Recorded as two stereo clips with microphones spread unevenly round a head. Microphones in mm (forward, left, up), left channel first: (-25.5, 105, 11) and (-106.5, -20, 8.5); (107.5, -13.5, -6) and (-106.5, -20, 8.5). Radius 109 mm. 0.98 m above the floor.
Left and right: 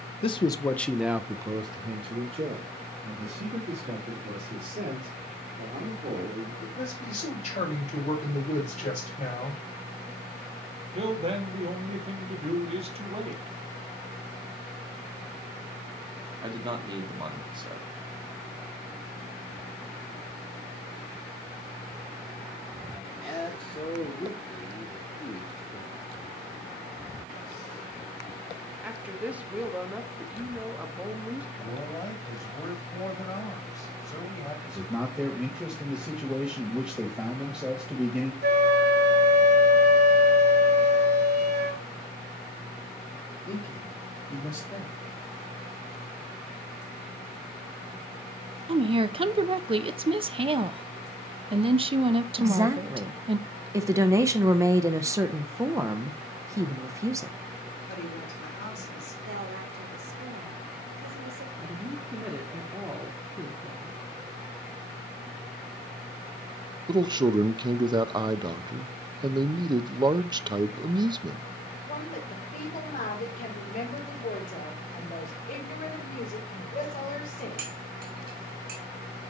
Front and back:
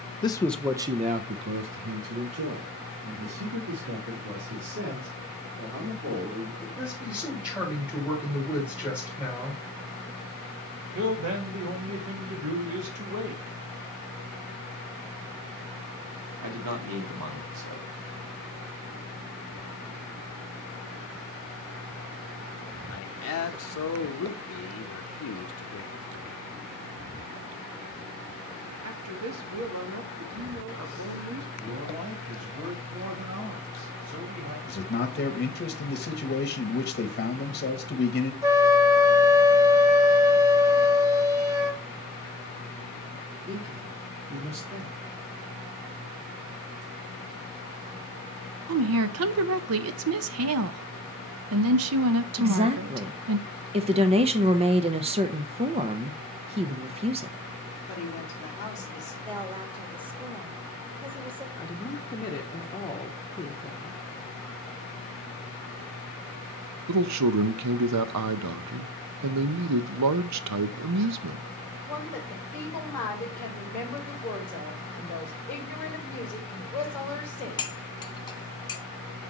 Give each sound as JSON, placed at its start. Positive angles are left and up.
{"t": 0.2, "sound": "a man speaking", "azimuth_deg": 50, "distance_m": 0.6}
{"t": 6.6, "sound": "a man speaking", "azimuth_deg": 95, "distance_m": 3.5}
{"t": 10.9, "sound": "a man speaking", "azimuth_deg": -170, "distance_m": 2.0}
{"t": 16.4, "sound": "a man speaking", "azimuth_deg": 175, "distance_m": 1.6}
{"t": 22.9, "sound": "a man speaking", "azimuth_deg": -10, "distance_m": 0.8}
{"t": 28.8, "sound": "a woman speaking", "azimuth_deg": 155, "distance_m": 1.5}
{"t": 31.6, "sound": "a man speaking", "azimuth_deg": 120, "distance_m": 3.5}
{"t": 34.6, "sound": "a man speaking", "azimuth_deg": -40, "distance_m": 0.9}
{"t": 38.4, "sound": "a flute", "azimuth_deg": -105, "distance_m": 1.5}
{"t": 43.5, "sound": "a man speaking", "azimuth_deg": 120, "distance_m": 2.5}
{"t": 48.7, "sound": "a woman speaking", "azimuth_deg": -175, "distance_m": 0.6}
{"t": 52.4, "sound": "a woman speaking", "azimuth_deg": -155, "distance_m": 0.6}
{"t": 57.9, "sound": "a woman speaking", "azimuth_deg": 60, "distance_m": 3.0}
{"t": 59.2, "sound": "a woman speaking", "azimuth_deg": -110, "distance_m": 1.7}
{"t": 61.6, "sound": "a woman speaking", "azimuth_deg": -55, "distance_m": 0.9}
{"t": 66.9, "sound": "a man speaking", "azimuth_deg": 175, "distance_m": 0.6}
{"t": 71.8, "sound": "a woman speaking", "azimuth_deg": 85, "distance_m": 4.0}
{"t": 77.6, "sound": "cutlery clinking", "azimuth_deg": -70, "distance_m": 0.7}